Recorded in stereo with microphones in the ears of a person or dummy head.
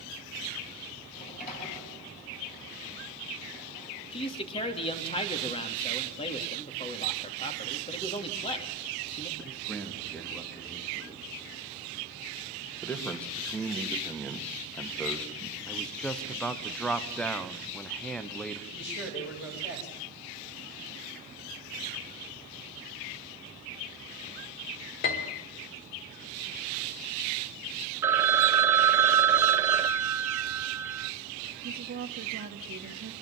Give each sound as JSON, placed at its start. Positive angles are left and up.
{"t": 1.1, "sound": "a sliding door", "side_deg": 40, "distance_m": 6.0}
{"t": 4.1, "sound": "a man speaking", "side_deg": 30, "distance_m": 3.0}
{"t": 9.4, "sound": "a man speaking", "side_deg": 10, "distance_m": 2.5}
{"t": 12.8, "sound": "a man speaking", "side_deg": 5, "distance_m": 2.5}
{"t": 15.7, "sound": "a man speaking", "side_deg": 5, "distance_m": 1.3}
{"t": 18.7, "sound": "a man speaking", "side_deg": 65, "distance_m": 9.5}
{"t": 25.0, "sound": "a piano", "side_deg": 35, "distance_m": 1.6}
{"t": 28.0, "sound": "a phone ringing", "side_deg": -15, "distance_m": 0.8}
{"t": 31.6, "sound": "a woman speaking", "side_deg": -55, "distance_m": 1.9}